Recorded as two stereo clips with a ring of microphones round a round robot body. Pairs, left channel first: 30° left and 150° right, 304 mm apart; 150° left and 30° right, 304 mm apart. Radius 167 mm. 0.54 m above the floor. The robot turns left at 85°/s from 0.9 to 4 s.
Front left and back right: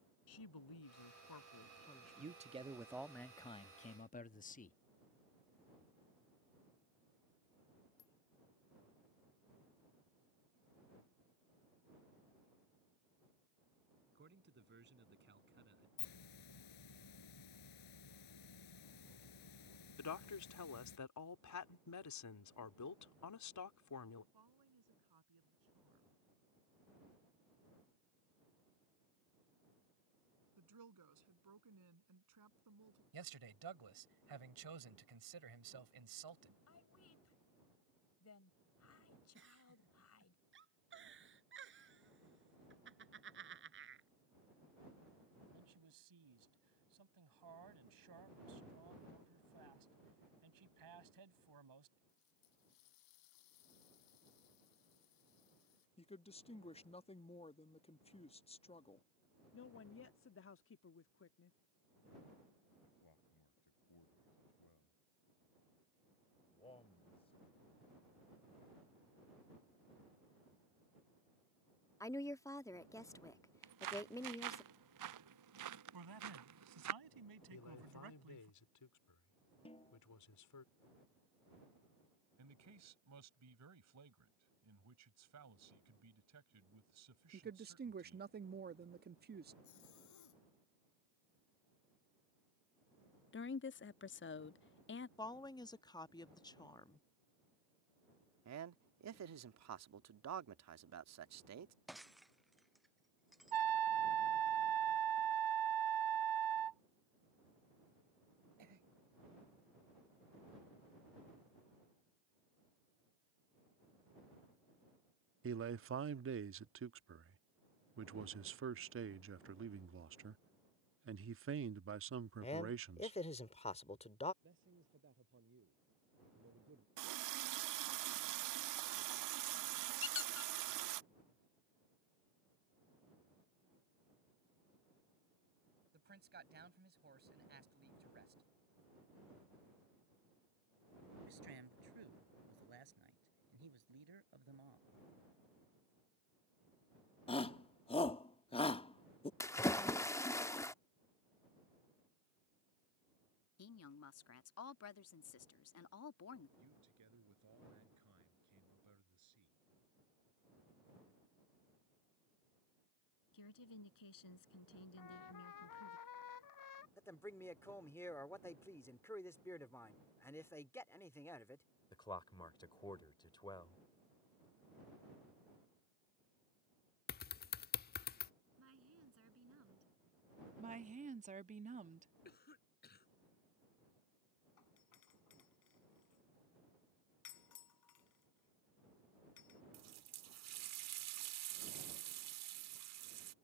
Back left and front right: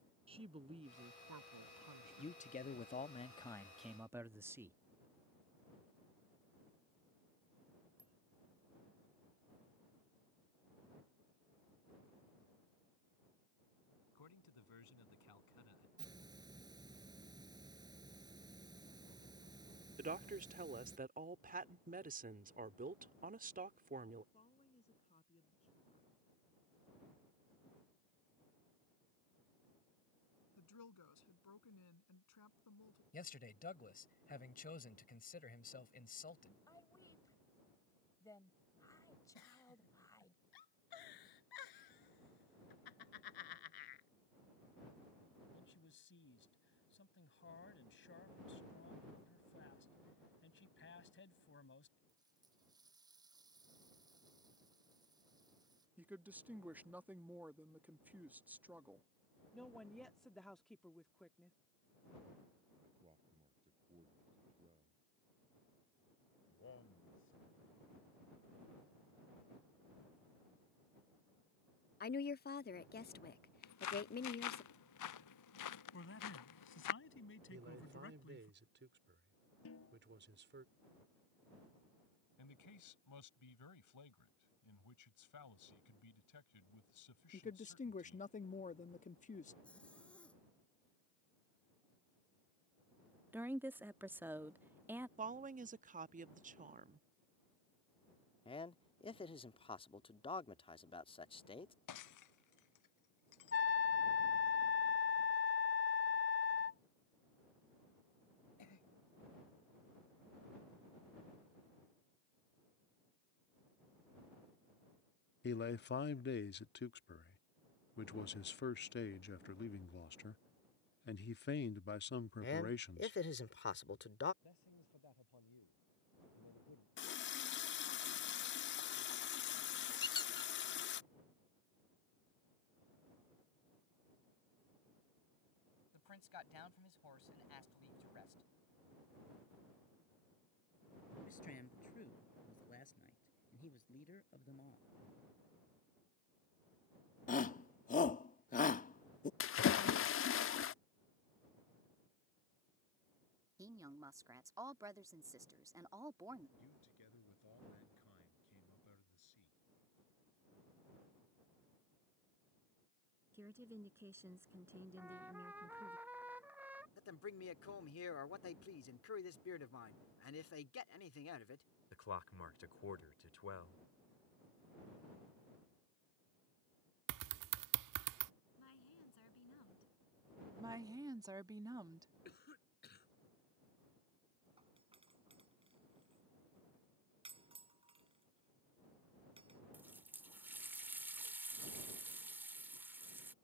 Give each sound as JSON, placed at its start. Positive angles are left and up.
{"t": 0.3, "sound": "a woman speaking", "azimuth_deg": 45}
{"t": 2.2, "sound": "a man speaking", "azimuth_deg": -165}
{"t": 8.0, "sound": "a bicycle bell", "azimuth_deg": 55}
{"t": 14.2, "sound": "a man speaking", "azimuth_deg": 155}
{"t": 16.0, "sound": "a hiss", "azimuth_deg": 50}
{"t": 20.0, "sound": "a woman speaking", "azimuth_deg": 30}
{"t": 24.3, "sound": "a woman speaking", "azimuth_deg": -140}
{"t": 30.6, "sound": "a woman speaking", "azimuth_deg": 180}
{"t": 33.1, "sound": "a man speaking", "azimuth_deg": -145}
{"t": 36.7, "sound": "a woman speaking", "azimuth_deg": 70}
{"t": 39.4, "sound": "a giggle", "azimuth_deg": 155}
{"t": 45.5, "sound": "a man speaking", "azimuth_deg": -155}
{"t": 52.1, "sound": "a running tap", "azimuth_deg": 50}
{"t": 56.0, "sound": "a woman speaking", "azimuth_deg": 45}
{"t": 59.5, "sound": "a woman speaking", "azimuth_deg": 60}
{"t": 62.8, "sound": "a man speaking", "azimuth_deg": 40}
{"t": 66.5, "sound": "a man speaking", "azimuth_deg": 100}
{"t": 72.0, "sound": "a woman speaking", "azimuth_deg": 105}
{"t": 73.6, "sound": "footsteps", "azimuth_deg": -175}
{"t": 75.9, "sound": "a man speaking", "azimuth_deg": -160}
{"t": 77.5, "sound": "a man speaking", "azimuth_deg": 20}
{"t": 79.7, "sound": "a snare drum", "azimuth_deg": 105}
{"t": 82.4, "sound": "a man speaking", "azimuth_deg": 175}
{"t": 87.3, "sound": "a woman speaking", "azimuth_deg": -170}
{"t": 89.6, "sound": "a zipper", "azimuth_deg": 65}
{"t": 93.3, "sound": "a woman speaking", "azimuth_deg": 50}
{"t": 95.2, "sound": "a woman speaking", "azimuth_deg": -30}
{"t": 98.5, "sound": "a man speaking", "azimuth_deg": -140}
{"t": 101.9, "sound": "breaking glass", "azimuth_deg": 120}
{"t": 103.5, "sound": "a trumpet", "azimuth_deg": -160}
{"t": 108.6, "sound": "a cough", "azimuth_deg": -175}
{"t": 115.4, "sound": "a man speaking", "azimuth_deg": -170}
{"t": 122.4, "sound": "a man speaking", "azimuth_deg": 100}
{"t": 124.4, "sound": "a man speaking", "azimuth_deg": 160}
{"t": 127.0, "sound": "a running tap", "azimuth_deg": -160}
{"t": 130.0, "sound": "a squeak", "azimuth_deg": 75}
{"t": 135.9, "sound": "a man speaking", "azimuth_deg": 150}
{"t": 141.3, "sound": "a man speaking", "azimuth_deg": -145}
{"t": 147.3, "sound": "a shout", "azimuth_deg": 95}
{"t": 149.4, "sound": "a splash", "azimuth_deg": 110}
{"t": 153.6, "sound": "a woman speaking", "azimuth_deg": 45}
{"t": 156.6, "sound": "a man speaking", "azimuth_deg": 180}
{"t": 163.3, "sound": "a woman speaking", "azimuth_deg": 50}
{"t": 165.0, "sound": "a trumpet", "azimuth_deg": 55}
{"t": 167.0, "sound": "a man speaking", "azimuth_deg": 110}
{"t": 171.9, "sound": "a man speaking", "azimuth_deg": 105}
{"t": 177.1, "sound": "typing on a keyboard", "azimuth_deg": -30}
{"t": 178.6, "sound": "a woman speaking", "azimuth_deg": 165}
{"t": 180.6, "sound": "a woman speaking", "azimuth_deg": -100}
{"t": 182.2, "sound": "a cough", "azimuth_deg": 90}
{"t": 184.6, "sound": "a doorbell", "azimuth_deg": 45}
{"t": 189.7, "sound": "a running tap", "azimuth_deg": -115}